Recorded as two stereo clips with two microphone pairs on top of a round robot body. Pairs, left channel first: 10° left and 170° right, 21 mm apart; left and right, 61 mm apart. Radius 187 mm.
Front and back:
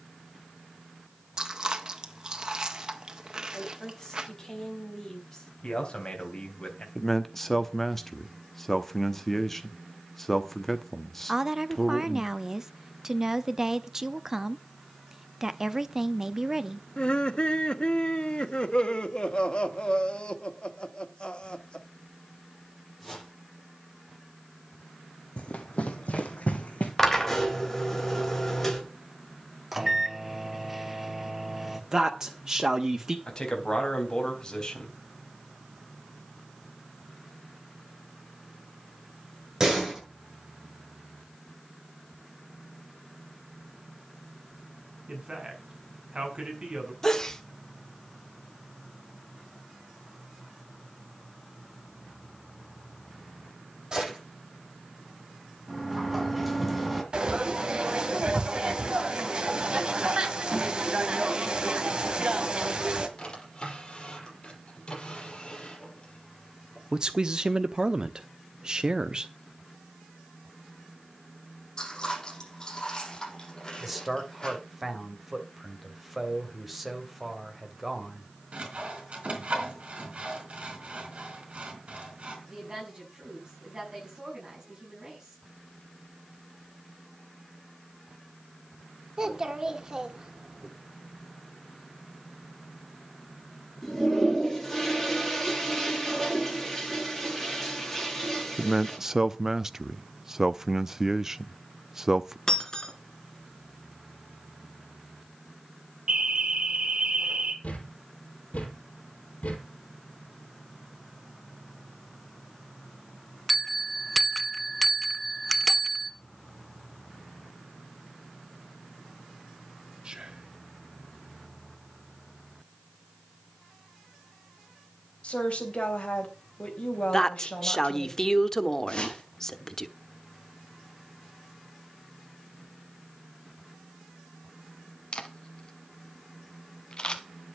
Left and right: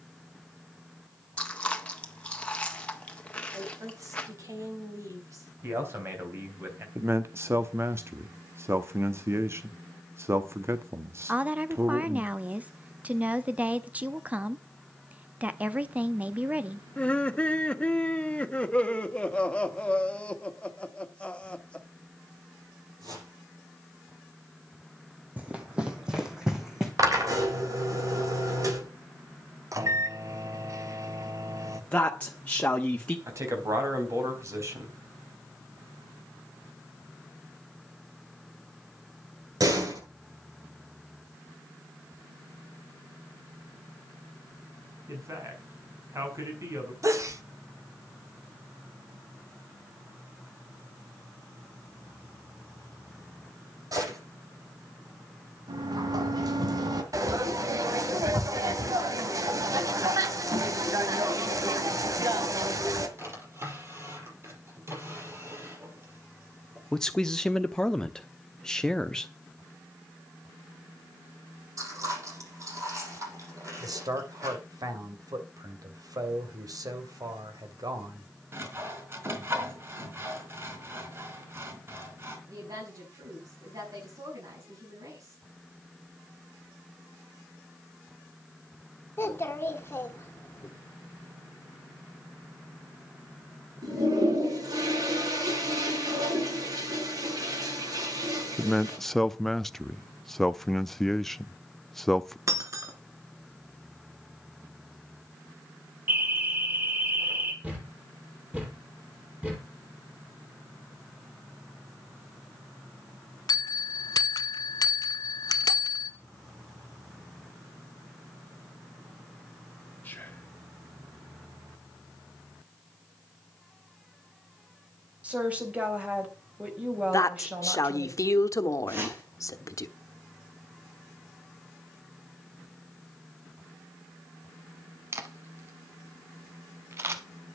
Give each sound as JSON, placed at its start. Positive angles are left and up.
{"t": 1.4, "sound": "chewing", "azimuth_deg": 150, "distance_m": 1.9}
{"t": 3.5, "sound": "a woman speaking", "azimuth_deg": -60, "distance_m": 5.5}
{"t": 5.6, "sound": "a man speaking", "azimuth_deg": -40, "distance_m": 3.5}
{"t": 7.0, "sound": "a man speaking", "azimuth_deg": -65, "distance_m": 1.4}
{"t": 11.3, "sound": "a woman speaking", "azimuth_deg": -140, "distance_m": 1.2}
{"t": 17.0, "sound": "laughter", "azimuth_deg": 35, "distance_m": 1.8}
{"t": 23.0, "sound": "a whoosh", "azimuth_deg": -80, "distance_m": 7.0}
{"t": 25.4, "sound": "running footsteps", "azimuth_deg": -25, "distance_m": 0.9}
{"t": 27.0, "sound": "a drill", "azimuth_deg": -65, "distance_m": 4.0}
{"t": 29.7, "sound": "a microwave", "azimuth_deg": -95, "distance_m": 1.7}
{"t": 31.9, "sound": "a woman speaking", "azimuth_deg": 145, "distance_m": 1.7}
{"t": 33.3, "sound": "a man speaking", "azimuth_deg": -50, "distance_m": 3.5}
{"t": 39.6, "sound": "a door slam", "azimuth_deg": -105, "distance_m": 7.5}
{"t": 45.1, "sound": "a man speaking", "azimuth_deg": -130, "distance_m": 5.0}
{"t": 47.0, "sound": "a sneeze", "azimuth_deg": -60, "distance_m": 1.9}
{"t": 53.9, "sound": "a gunshot", "azimuth_deg": -115, "distance_m": 8.5}
{"t": 55.7, "sound": "a sliding door", "azimuth_deg": -85, "distance_m": 2.0}
{"t": 57.1, "sound": "frying", "azimuth_deg": -120, "distance_m": 1.7}
{"t": 63.2, "sound": "a drawer", "azimuth_deg": -45, "distance_m": 5.5}
{"t": 66.9, "sound": "a man speaking", "azimuth_deg": 160, "distance_m": 1.1}
{"t": 71.8, "sound": "chewing", "azimuth_deg": -55, "distance_m": 6.0}
{"t": 73.8, "sound": "a man speaking", "azimuth_deg": -85, "distance_m": 3.0}
{"t": 78.5, "sound": "sawing", "azimuth_deg": -140, "distance_m": 4.0}
{"t": 82.5, "sound": "a woman speaking", "azimuth_deg": -105, "distance_m": 6.5}
{"t": 89.2, "sound": "a child speaking", "azimuth_deg": 135, "distance_m": 2.0}
{"t": 93.8, "sound": "a toilet flushing", "azimuth_deg": -80, "distance_m": 8.5}
{"t": 98.6, "sound": "a man speaking", "azimuth_deg": 155, "distance_m": 0.8}
{"t": 102.5, "sound": "breaking glass", "azimuth_deg": -50, "distance_m": 2.5}
{"t": 106.1, "sound": "an alarm", "azimuth_deg": -150, "distance_m": 3.0}
{"t": 107.6, "sound": "a thud", "azimuth_deg": -20, "distance_m": 4.5}
{"t": 113.5, "sound": "a bell", "azimuth_deg": 100, "distance_m": 0.7}
{"t": 120.0, "sound": "whispering", "azimuth_deg": 145, "distance_m": 2.5}
{"t": 125.2, "sound": "a woman speaking", "azimuth_deg": -20, "distance_m": 4.0}
{"t": 127.1, "sound": "a woman speaking", "azimuth_deg": 75, "distance_m": 1.4}
{"t": 128.9, "sound": "a whoosh", "azimuth_deg": -35, "distance_m": 3.0}
{"t": 135.1, "sound": "a camera shutter", "azimuth_deg": -40, "distance_m": 0.8}